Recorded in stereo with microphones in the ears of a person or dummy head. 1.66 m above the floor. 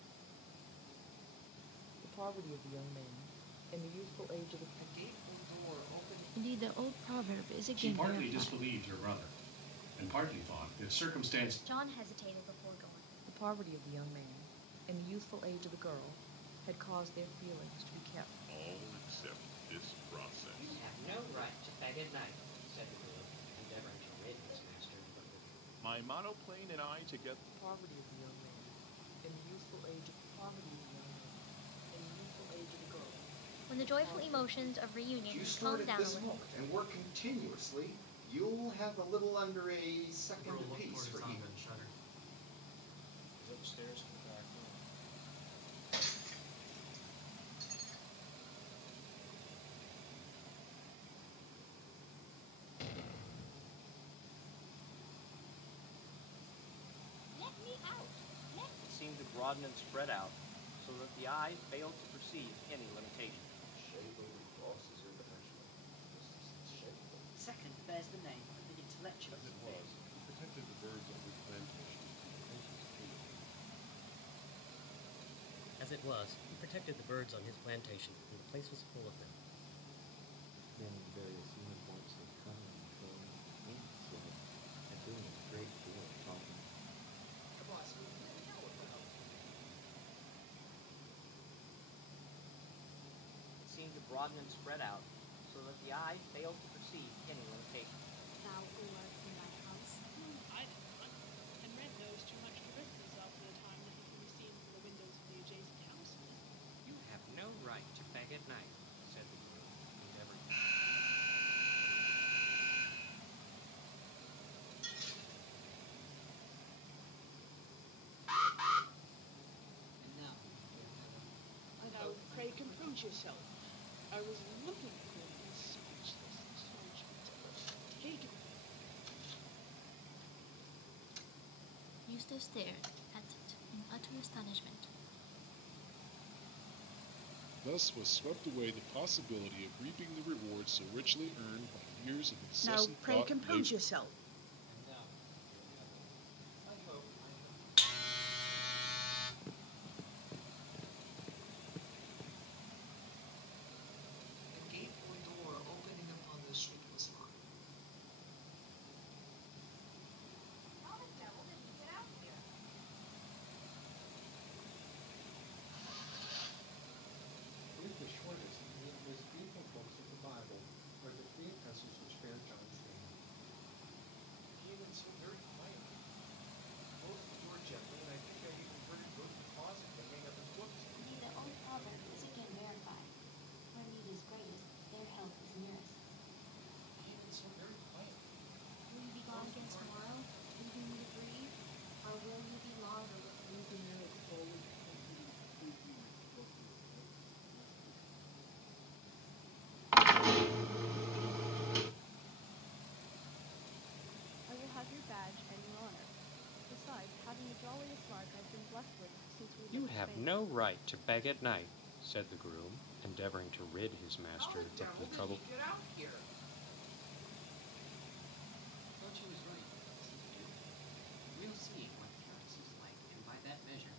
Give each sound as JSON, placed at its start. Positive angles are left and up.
{"t": 2.0, "sound": "a woman speaking", "side_deg": -10, "distance_m": 0.8}
{"t": 4.8, "sound": "a woman speaking", "side_deg": -65, "distance_m": 4.5}
{"t": 6.3, "sound": "a woman speaking", "side_deg": -65, "distance_m": 0.5}
{"t": 7.8, "sound": "a man speaking", "side_deg": -60, "distance_m": 3.5}
{"t": 11.7, "sound": "a woman speaking", "side_deg": -75, "distance_m": 1.3}
{"t": 13.3, "sound": "a woman speaking", "side_deg": -55, "distance_m": 0.7}
{"t": 18.5, "sound": "a man speaking", "side_deg": -10, "distance_m": 1.6}
{"t": 20.6, "sound": "a man speaking", "side_deg": -30, "distance_m": 4.5}
{"t": 24.5, "sound": "a cowbell", "side_deg": -50, "distance_m": 5.0}
{"t": 25.8, "sound": "a man speaking", "side_deg": -25, "distance_m": 0.7}
{"t": 27.5, "sound": "a woman speaking", "side_deg": 55, "distance_m": 0.7}
{"t": 30.2, "sound": "a woman speaking", "side_deg": -15, "distance_m": 3.5}
{"t": 33.7, "sound": "a woman speaking", "side_deg": 60, "distance_m": 0.6}
{"t": 35.2, "sound": "a man speaking", "side_deg": -55, "distance_m": 5.0}
{"t": 40.4, "sound": "a man speaking", "side_deg": -25, "distance_m": 7.5}
{"t": 43.4, "sound": "a man speaking", "side_deg": 25, "distance_m": 3.0}
{"t": 45.9, "sound": "breaking glass", "side_deg": -55, "distance_m": 5.0}
{"t": 52.8, "sound": "an explosion", "side_deg": 40, "distance_m": 0.6}
{"t": 57.3, "sound": "a woman speaking", "side_deg": 30, "distance_m": 0.8}
{"t": 58.8, "sound": "a man speaking", "side_deg": 10, "distance_m": 1.3}
{"t": 63.7, "sound": "a man speaking", "side_deg": -20, "distance_m": 6.5}
{"t": 67.3, "sound": "a man speaking", "side_deg": 0, "distance_m": 4.0}
{"t": 69.3, "sound": "a man speaking", "side_deg": -10, "distance_m": 1.2}
{"t": 75.8, "sound": "a man speaking", "side_deg": 55, "distance_m": 0.7}
{"t": 80.8, "sound": "a man speaking", "side_deg": -50, "distance_m": 2.0}
{"t": 87.5, "sound": "a woman speaking", "side_deg": -75, "distance_m": 5.0}
{"t": 93.6, "sound": "a man speaking", "side_deg": 15, "distance_m": 1.8}
{"t": 98.4, "sound": "a woman speaking", "side_deg": 45, "distance_m": 0.7}
{"t": 100.5, "sound": "a woman speaking", "side_deg": -40, "distance_m": 1.1}
{"t": 106.8, "sound": "a man speaking", "side_deg": -60, "distance_m": 1.1}
{"t": 110.5, "sound": "an alarm", "side_deg": -25, "distance_m": 1.7}
{"t": 114.8, "sound": "dishes clattering", "side_deg": -60, "distance_m": 5.5}
{"t": 118.3, "sound": "an alarm", "side_deg": -5, "distance_m": 4.5}
{"t": 120.0, "sound": "a man speaking", "side_deg": -75, "distance_m": 2.5}
{"t": 121.9, "sound": "a woman speaking", "side_deg": -30, "distance_m": 1.2}
{"t": 127.3, "sound": "keys jangling", "side_deg": -80, "distance_m": 6.0}
{"t": 132.1, "sound": "a woman speaking", "side_deg": 50, "distance_m": 0.8}
{"t": 137.6, "sound": "a man speaking", "side_deg": -35, "distance_m": 0.7}
{"t": 142.6, "sound": "a woman speaking", "side_deg": -75, "distance_m": 1.0}
{"t": 144.7, "sound": "a man speaking", "side_deg": -35, "distance_m": 6.5}
{"t": 147.8, "sound": "a buzzer", "side_deg": 0, "distance_m": 2.5}
{"t": 149.4, "sound": "tapping", "side_deg": 0, "distance_m": 0.8}
{"t": 154.5, "sound": "a woman speaking", "side_deg": -85, "distance_m": 6.5}
{"t": 160.8, "sound": "a woman speaking", "side_deg": -15, "distance_m": 7.0}
{"t": 165.7, "sound": "a zipper", "side_deg": -30, "distance_m": 6.0}
{"t": 167.8, "sound": "a man speaking", "side_deg": -10, "distance_m": 3.0}
{"t": 174.5, "sound": "a man speaking", "side_deg": -75, "distance_m": 5.0}
{"t": 181.0, "sound": "a woman speaking", "side_deg": 25, "distance_m": 4.5}
{"t": 186.9, "sound": "a man speaking", "side_deg": -75, "distance_m": 4.0}
{"t": 188.9, "sound": "a woman speaking", "side_deg": -90, "distance_m": 3.5}
{"t": 193.4, "sound": "a man speaking", "side_deg": 40, "distance_m": 3.0}
{"t": 199.9, "sound": "a drill", "side_deg": -15, "distance_m": 1.9}
{"t": 204.5, "sound": "a woman speaking", "side_deg": -10, "distance_m": 0.8}
{"t": 209.7, "sound": "a man speaking", "side_deg": 25, "distance_m": 0.6}
{"t": 214.4, "sound": "a woman speaking", "side_deg": -85, "distance_m": 5.5}
{"t": 219.0, "sound": "a man speaking", "side_deg": -75, "distance_m": 4.5}